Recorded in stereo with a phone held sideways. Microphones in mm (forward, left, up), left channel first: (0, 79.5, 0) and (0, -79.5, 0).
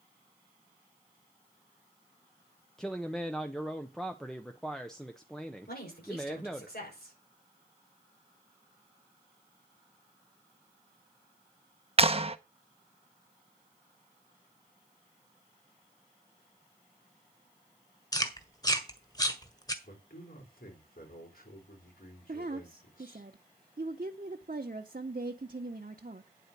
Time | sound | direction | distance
2.8 | a man speaking | centre (ahead or behind) | 0.7 m
5.7 | a woman speaking | 80° left | 6 m
12.0 | a clap | 40° right (ahead or behind) | 0.6 m
18.1 | chewing | 25° left (ahead or behind) | 1.4 m
19.8 | a man speaking | 70° left (ahead or behind) | 4.5 m
22.3 | a woman speaking | 60° right (ahead or behind) | 0.8 m